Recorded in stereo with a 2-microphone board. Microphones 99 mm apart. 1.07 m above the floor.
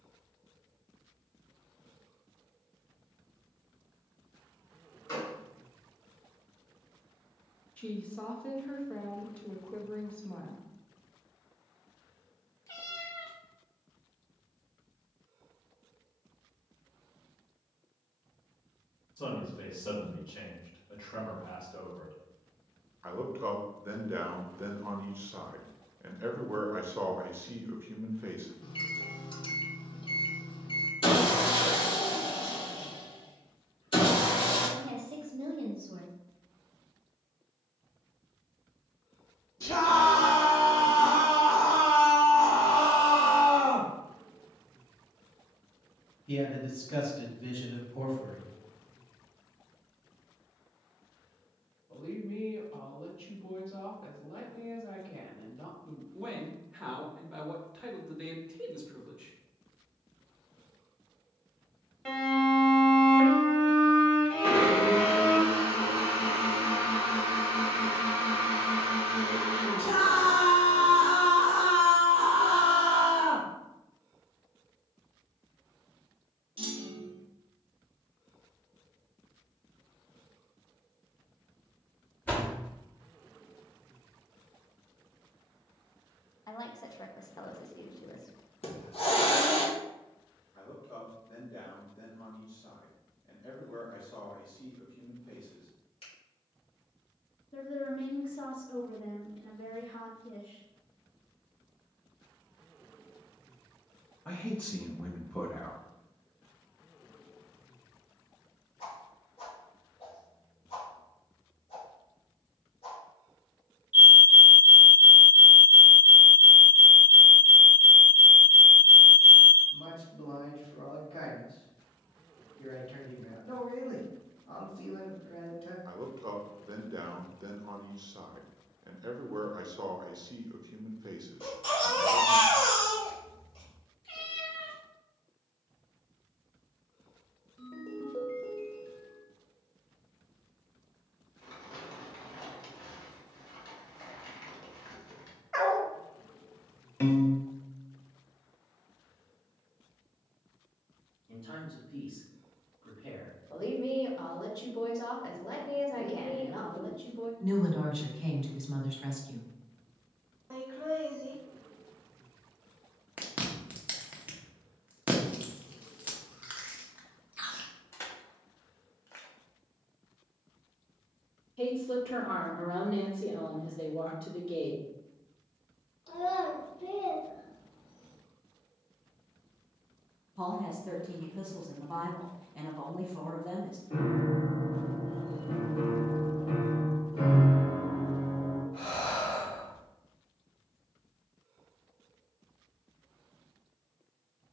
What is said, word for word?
She softened her frown to a quivering smile. Sonia's face suddenly changed. A tremor passed over it. I looked up, then down, then on each side, and everywhere I saw a sea of human faces. He has six million's worth. He had a disgusted vision of Porphyry. Believe me, I'll let you boys off as lightly as I can, and not... When, how, and by what title did they obtain this privilege? I like such reckless fellows as you, Duelist. I looked up, then down, then on each side, and everywhere I saw a sea of human faces. Serve the remaining sauce over them in a very hot dish. I hate seeing women put out. Much obliged for all your kindness. Here I turned him around. No, really. I'm feeling rather tough. I looked up, then down, then on each side, and everywhere I saw a sea of human faces. In times of peace, prepare. Believe me, I'll let you boys off as lightly as Believe I can. Me, I'll let you boys... Newland Archer came to his mother's rescue. Are you crazy? Kate slipped her arm around Nancy Ellen as they walked to the gate. Oh, Santa. Paul has thirteen epistles in the Bible, and if only four of them is...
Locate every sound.
5.1 s a gunshot: 35° left (ahead or behind), 2 m
7.8 s a woman speaking: 15° left (ahead or behind), 0.7 m
12.7 s a cat meowing: 30° left (ahead or behind), 0.7 m
19.2 s a man speaking: 50° left (ahead or behind), 2 m
23.0 s a man speaking: 25° right (ahead or behind), 0.7 m
28.6 s a microwave: 60° left (ahead or behind), 0.5 m
31.0 s sawing: 60° left (ahead or behind), 1.1 m
34.8 s a woman speaking: 65° right (ahead or behind), 0.8 m
39.6 s a scream: 40° left (ahead or behind), 1.9 m
46.3 s a man speaking: 70° left (ahead or behind), 1.9 m
51.9 s a woman speaking: 85° left, 1.9 m
56.1 s a man speaking: 10° right (ahead or behind), 1.0 m
62.0 s a violin: 5° left (ahead or behind), 0.9 m
64.4 s a blender: 70° left (ahead or behind), 1.3 m
69.8 s a scream: 75° left (ahead or behind), 0.9 m
76.6 s a clunk: 65° right (ahead or behind), 0.6 m
82.3 s a door slam: 15° left (ahead or behind), 1.0 m
86.5 s a woman speaking: 40° left (ahead or behind), 0.6 m
88.6 s a hiss: 85° left, 0.7 m
90.5 s a man speaking: 50° left (ahead or behind), 1.3 m
96.0 s a finger snap: 75° left (ahead or behind), 1.8 m
97.5 s a woman speaking: 70° left (ahead or behind), 1.7 m
104.2 s a man speaking: 15° left (ahead or behind), 0.7 m
108.8 s a whoosh: 75° left (ahead or behind), 1.4 m
113.9 s a fire alarm: 10° right (ahead or behind), 1.1 m
119.7 s a man speaking: 80° left, 2 m
125.8 s a man speaking: 45° right (ahead or behind), 0.6 m
131.4 s a baby crying: 65° left (ahead or behind), 1.9 m
134.0 s a cat meowing: 60° left (ahead or behind), 1.8 m
137.6 s a ringtone: 20° left (ahead or behind), 0.9 m
141.4 s crumpling: 40° left (ahead or behind), 1.4 m
145.5 s a dog barking: 5° right (ahead or behind), 0.6 m
147.0 s a piano: 25° left (ahead or behind), 0.5 m
151.3 s a man speaking: 65° left (ahead or behind), 1.5 m
153.5 s a woman speaking: 40° left (ahead or behind), 1.2 m
155.9 s a woman speaking: 45° left (ahead or behind), 1.6 m
157.4 s a woman speaking: 5° right (ahead or behind), 1.3 m
160.5 s laughter: 20° right (ahead or behind), 1.1 m
163.2 s chewing: 15° right (ahead or behind), 0.7 m
167.9 s crushing: 25° left (ahead or behind), 0.8 m
171.6 s a woman speaking: 70° left (ahead or behind), 2 m
176.1 s a child speaking: 75° left (ahead or behind), 1.7 m
180.4 s a woman speaking: 5° right (ahead or behind), 1.0 m
183.9 s a piano: 80° left, 1.4 m
188.7 s breathing: 65° left (ahead or behind), 2 m